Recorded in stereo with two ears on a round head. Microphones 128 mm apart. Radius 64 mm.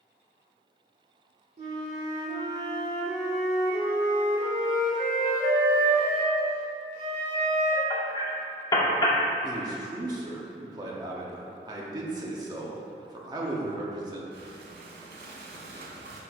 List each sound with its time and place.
1.6 s a flute: 50° right (ahead or behind), 2.0 m
7.9 s hammering: 30° left (ahead or behind), 0.9 m
9.4 s a man speaking: 30° right (ahead or behind), 1.1 m
14.3 s breathing: 80° right, 1.2 m